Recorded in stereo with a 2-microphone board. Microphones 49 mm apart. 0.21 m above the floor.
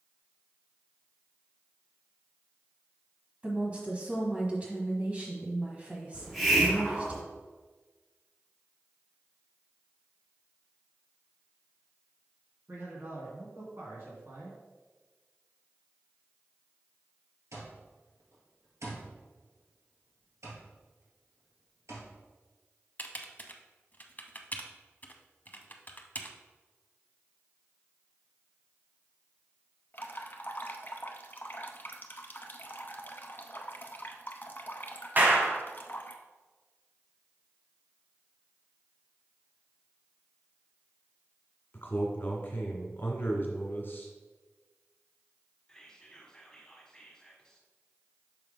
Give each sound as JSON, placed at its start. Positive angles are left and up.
{"t": 3.4, "sound": "a woman speaking", "side_deg": -25, "distance_m": 1.1}
{"t": 6.1, "sound": "a hiss", "side_deg": 5, "distance_m": 2.0}
{"t": 12.7, "sound": "a man speaking", "side_deg": -50, "distance_m": 2.0}
{"t": 17.5, "sound": "an alarm clock", "side_deg": -75, "distance_m": 2.5}
{"t": 23.0, "sound": "typing on a keyboard", "side_deg": 35, "distance_m": 0.7}
{"t": 29.9, "sound": "dripping", "side_deg": 40, "distance_m": 0.7}
{"t": 35.2, "sound": "a clap", "side_deg": -35, "distance_m": 1.1}
{"t": 41.7, "sound": "a man speaking", "side_deg": 40, "distance_m": 1.8}
{"t": 45.7, "sound": "whispering", "side_deg": 15, "distance_m": 1.4}